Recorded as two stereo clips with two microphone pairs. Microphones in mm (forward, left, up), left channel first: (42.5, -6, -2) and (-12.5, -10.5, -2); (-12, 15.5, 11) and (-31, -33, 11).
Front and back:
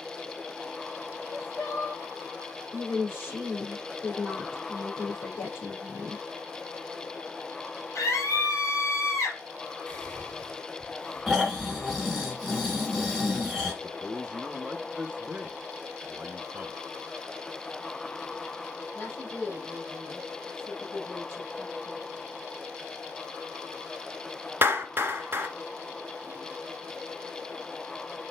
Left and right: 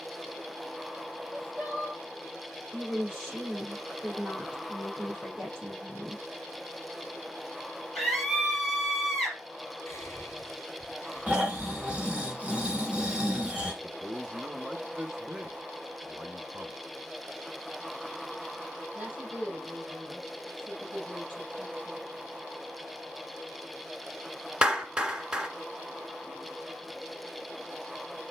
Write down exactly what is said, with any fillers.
Even she could not make me forget to leave. Suppose you don't like this day. Why you come? Yes, you do, Ruben. So to give me to comfort.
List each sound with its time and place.
1.2 s crying: 45° right, 4 m
2.7 s a woman speaking: 40° right, 5.5 m
8.0 s a scream: 20° right, 3.5 m
9.9 s whispering: 55° left, 2.5 m
11.3 s snoring: 75° right, 1.8 m
13.8 s a man speaking: 155° right, 1.0 m
18.9 s a woman speaking: 50° right, 5 m
24.6 s a clap: 175° right, 1.2 m